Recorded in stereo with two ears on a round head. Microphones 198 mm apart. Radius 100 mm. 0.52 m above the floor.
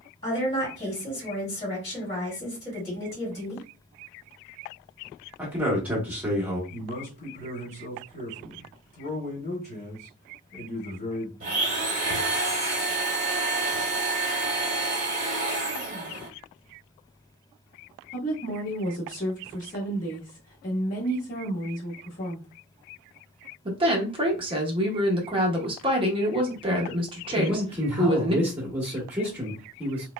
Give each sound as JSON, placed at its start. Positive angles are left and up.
{"t": 0.2, "sound": "a woman speaking", "side_deg": 30, "distance_m": 1.7}
{"t": 5.4, "sound": "a man speaking", "side_deg": -10, "distance_m": 1.0}
{"t": 6.7, "sound": "a man speaking", "side_deg": 35, "distance_m": 1.7}
{"t": 11.4, "sound": "a blender", "side_deg": -30, "distance_m": 0.9}
{"t": 18.1, "sound": "a woman speaking", "side_deg": 35, "distance_m": 1.0}
{"t": 23.6, "sound": "a woman speaking", "side_deg": -25, "distance_m": 0.7}
{"t": 27.4, "sound": "a man speaking", "side_deg": -10, "distance_m": 1.2}